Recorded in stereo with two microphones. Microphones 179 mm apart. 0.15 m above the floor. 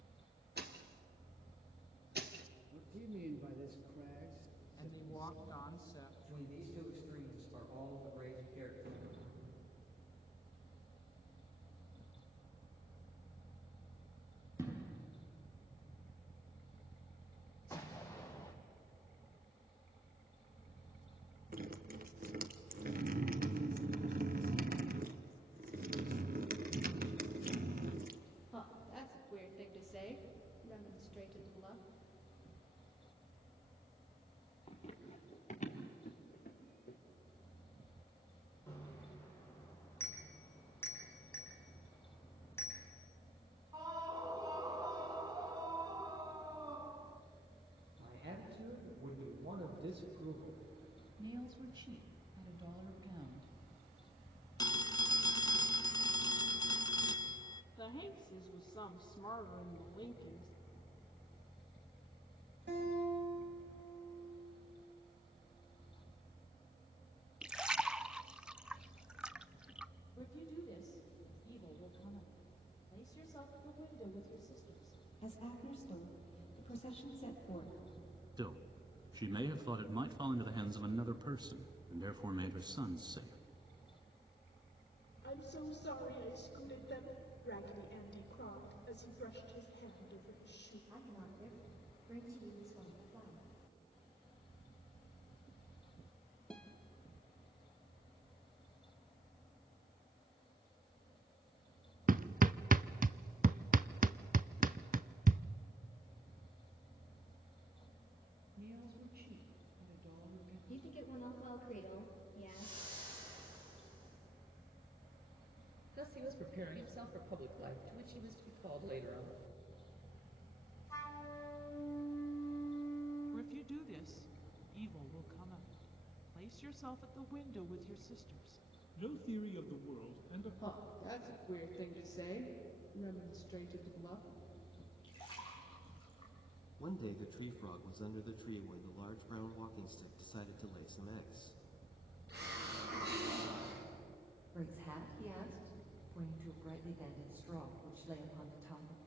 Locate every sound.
0.6 s a pop: 65° right (ahead or behind), 1.4 m
2.7 s a man speaking: 60° right (ahead or behind), 2.5 m
4.8 s a woman speaking: 20° left (ahead or behind), 1.8 m
6.2 s a man speaking: 40° right (ahead or behind), 9 m
8.8 s an explosion: 70° right (ahead or behind), 1.9 m
14.6 s an explosion: 15° right (ahead or behind), 4 m
17.7 s an explosion: 15° left (ahead or behind), 2.5 m
21.5 s dripping: 55° right (ahead or behind), 1.2 m
28.5 s a woman speaking: centre (ahead or behind), 5 m
34.7 s running footsteps: 35° left (ahead or behind), 3 m; by 37.0 s 65° left (ahead or behind), 2.5 m
38.7 s a bicycle bell: 15° left (ahead or behind), 4.5 m
43.7 s a scream: 20° right (ahead or behind), 1.8 m
48.0 s a man speaking: 75° right (ahead or behind), 6 m
51.2 s a woman speaking: 25° right (ahead or behind), 3 m
54.6 s a phone ringing: 20° left (ahead or behind), 0.6 m
57.8 s a woman speaking: 25° left (ahead or behind), 1.4 m
62.7 s a guitar: 80° right, 8.5 m
67.4 s a splash: 5° right (ahead or behind), 0.6 m
70.2 s a woman speaking: 20° left (ahead or behind), 6 m
75.2 s a woman speaking: 35° left (ahead or behind), 6 m
78.4 s a man speaking: 25° right (ahead or behind), 1.2 m
85.2 s a woman speaking: 75° left (ahead or behind), 5.5 m
90.9 s a woman speaking: 20° right (ahead or behind), 9 m
96.5 s a guitar: 5° left (ahead or behind), 2.5 m
102.1 s hammering: 50° right (ahead or behind), 0.6 m
108.6 s a woman speaking: 60° right (ahead or behind), 4 m
110.7 s a woman speaking: 45° left (ahead or behind), 5 m
112.5 s a whoosh: 25° right (ahead or behind), 7 m
116.0 s a woman speaking: 60° right (ahead or behind), 3.5 m
120.9 s a flute: 15° left (ahead or behind), 2.5 m
123.3 s a woman speaking: centre (ahead or behind), 1.2 m
129.0 s a man speaking: 35° left (ahead or behind), 1.9 m
130.6 s a woman speaking: 20° left (ahead or behind), 4 m
135.0 s a splash: 25° left (ahead or behind), 4 m
136.8 s a man speaking: 25° left (ahead or behind), 1.8 m
142.3 s a hiss: 70° right (ahead or behind), 5 m
144.5 s a woman speaking: 10° right (ahead or behind), 6 m